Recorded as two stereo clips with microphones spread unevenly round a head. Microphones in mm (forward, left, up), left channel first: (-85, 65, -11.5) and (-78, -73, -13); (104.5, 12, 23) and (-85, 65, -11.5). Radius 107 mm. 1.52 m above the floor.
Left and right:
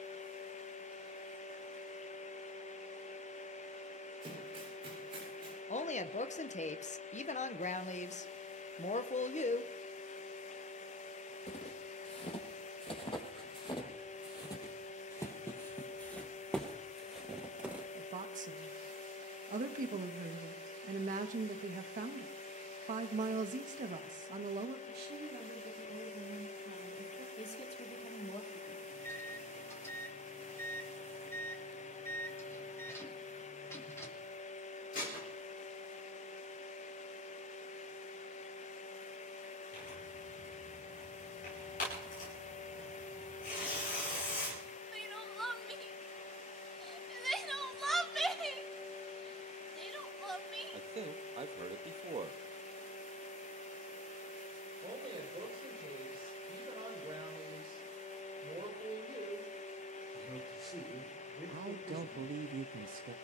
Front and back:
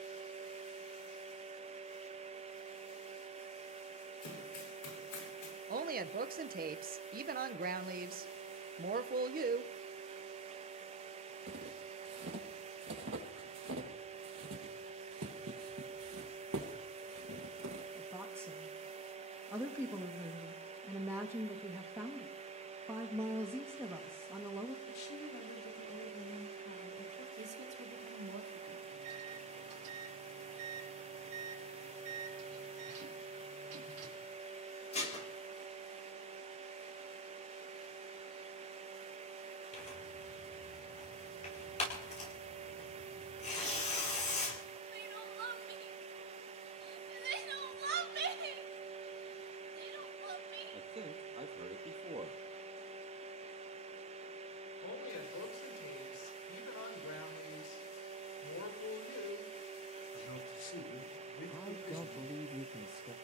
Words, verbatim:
Only at Books and Tapes, even on ground leaves. More fool you. I thought so. Other people have heard of it and imagined that we have found it. Five miles east of us, on the lower. She remembered that the old woman and her biscuits were becoming more frequent. I think I've heard it before. Only at Books and Tapes, even on ground leaves. More for you. I hope to see you. I don't believe you can skip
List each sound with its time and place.
4.2 s running footsteps: 25° right, 8 m
5.7 s a woman speaking: 120° left, 0.8 m
11.5 s footsteps: 130° left, 4 m; by 17.9 s 165° right, 2.5 m
17.9 s a woman speaking: 115° right, 1.5 m
24.9 s a woman speaking: 50° right, 3 m
27.4 s a woman speaking: 135° left, 3.5 m
28.9 s a microwave: 165° left, 2.5 m
34.9 s dishes clattering: 40° left, 3.5 m
39.7 s tearing paper: 40° left, 9 m
44.9 s crying: straight behind, 1.2 m
50.7 s a man speaking: 135° right, 1.1 m
54.8 s a woman speaking: 20° right, 5 m
60.1 s a man speaking: straight ahead, 4 m
61.5 s a man speaking: 105° right, 0.5 m